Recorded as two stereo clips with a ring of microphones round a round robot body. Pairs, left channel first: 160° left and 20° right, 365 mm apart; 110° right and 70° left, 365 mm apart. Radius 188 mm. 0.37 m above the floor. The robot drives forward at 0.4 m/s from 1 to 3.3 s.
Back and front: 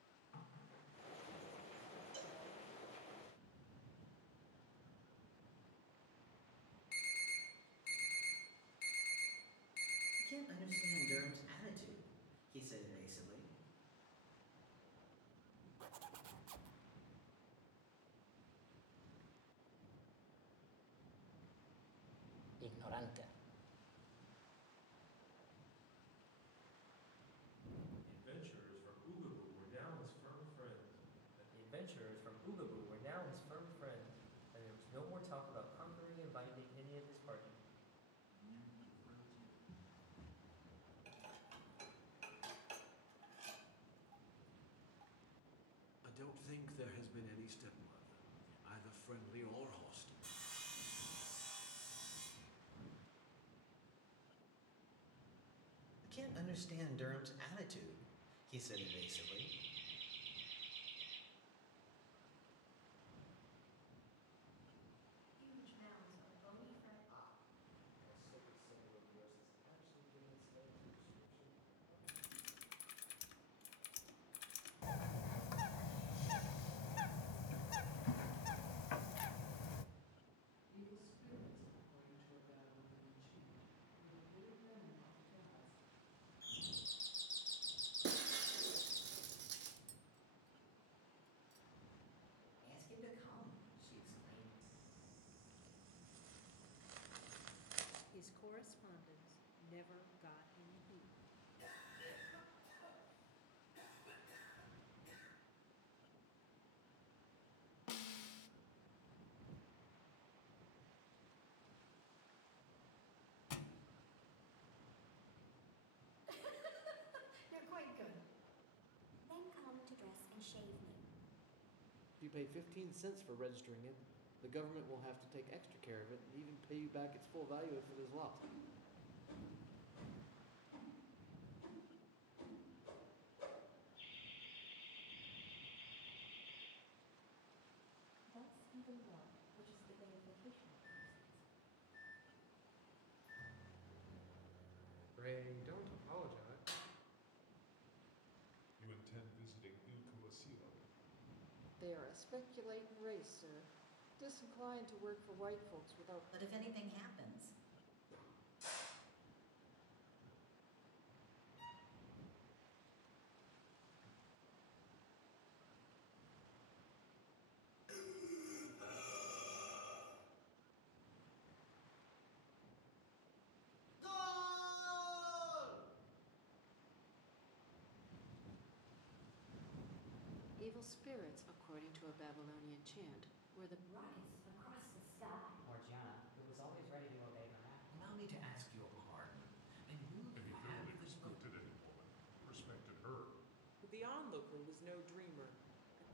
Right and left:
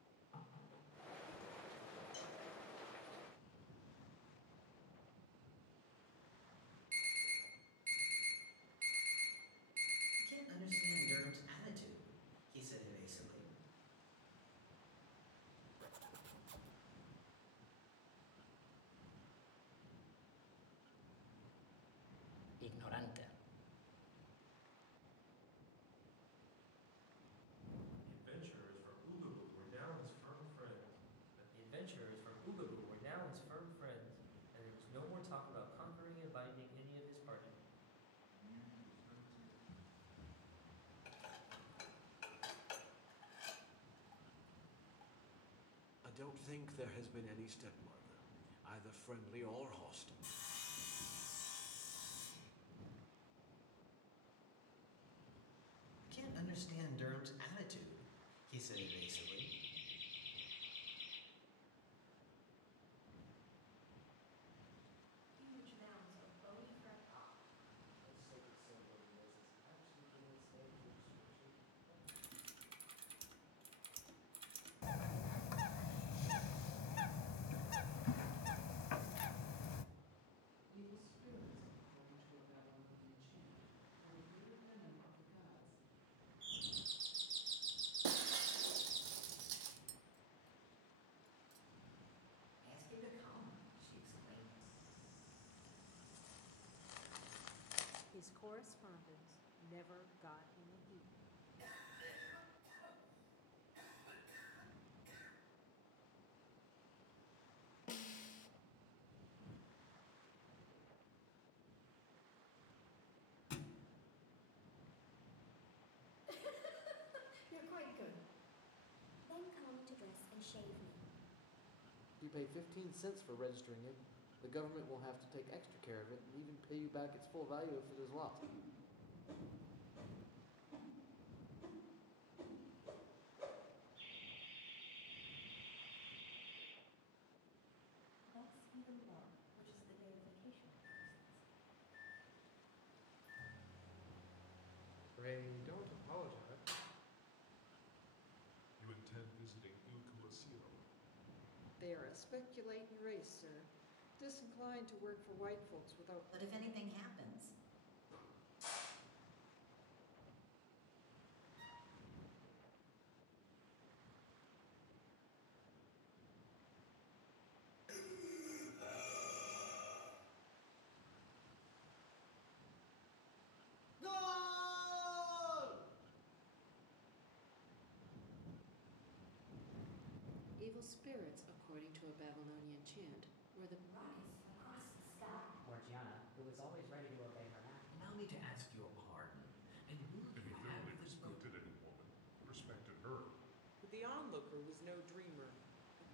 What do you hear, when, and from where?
0.3 s a running tap: 170° right, 0.6 m; by 1.6 s 175° right, 0.7 m
2.1 s a cowbell: 80° right, 4 m
6.9 s an alarm: 135° left, 5.5 m
10.2 s a man speaking: 65° left, 4.5 m
15.8 s a zipper: 10° left, 0.5 m
22.6 s a man speaking: 95° right, 0.9 m
28.1 s a man speaking: 95° left, 5.5 m
31.5 s a man speaking: 60° left, 2 m
38.3 s a man speaking: 30° left, 3 m
39.7 s running footsteps: 125° right, 4 m; by 41.0 s 115° right, 4 m
41.0 s dishes clattering: 95° right, 1.6 m
46.0 s a man speaking: 155° left, 1.1 m
50.2 s sawing: 115° right, 1.9 m
56.0 s a man speaking: 110° right, 2.5 m
58.7 s laughter: 45° right, 3 m
65.4 s a woman speaking: 115° left, 6.5 m
67.1 s a man speaking: 130° left, 2.5 m
72.0 s typing on a keyboard: 145° left, 0.7 m
74.8 s a bird: 160° right, 0.6 m
80.7 s a woman speaking: 110° left, 5.5 m
86.4 s a doorbell: 85° left, 1.5 m
88.0 s breaking glass: 40° left, 1.0 m
89.9 s tapping: 40° left, 0.5 m
92.6 s a man speaking: 95° left, 6 m
94.6 s crumpling: 80° right, 1.0 m
98.1 s a woman speaking: 175° left, 0.8 m
101.6 s a cough: 105° left, 7.5 m
107.9 s a snare drum: straight behind, 0.5 m
113.5 s a thud: 175° right, 0.5 m
116.0 s a giggle: 50° right, 4.5 m
119.2 s a woman speaking: 55° right, 1.9 m
122.2 s a man speaking: 55° right, 0.9 m
128.4 s a whoosh: 150° left, 7 m
133.9 s laughter: 130° left, 4 m
138.3 s a woman speaking: 120° right, 3 m
140.8 s a microwave: 140° right, 4 m
145.2 s a man speaking: 65° right, 1.5 m
146.7 s a snare drum: 100° left, 5 m
148.8 s a man speaking: 140° right, 1.7 m
151.8 s a woman speaking: 90° right, 1.1 m
156.3 s a woman speaking: 25° left, 1.9 m
158.1 s a crack: 140° right, 5.5 m
161.6 s a violin: 85° left, 2 m
167.9 s breathing: 170° right, 2.5 m
174.0 s a shout: 160° left, 6 m
180.6 s a woman speaking: 75° left, 1.0 m
183.9 s a woman speaking: 65° left, 5 m
185.7 s a man speaking: 165° left, 2 m
187.9 s a man speaking: 65° right, 3 m
190.3 s a man speaking: 120° left, 1.9 m
193.8 s a woman speaking: 25° left, 1.1 m